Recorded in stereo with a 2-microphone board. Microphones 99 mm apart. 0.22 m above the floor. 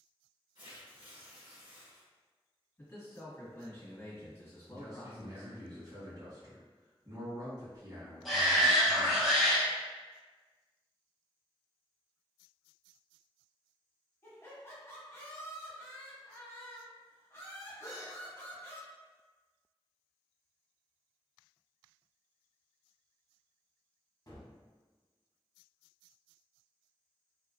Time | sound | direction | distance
0.6 | tearing paper | 55° right (ahead or behind) | 1.9 m
2.8 | a man speaking | 30° left (ahead or behind) | 1.6 m
4.7 | a man speaking | 45° right (ahead or behind) | 1.4 m
8.2 | a shout | centre (ahead or behind) | 0.9 m
14.2 | laughter | 25° left (ahead or behind) | 1.1 m
17.8 | a gasp | 30° left (ahead or behind) | 0.6 m
24.3 | a gunshot | 45° left (ahead or behind) | 0.8 m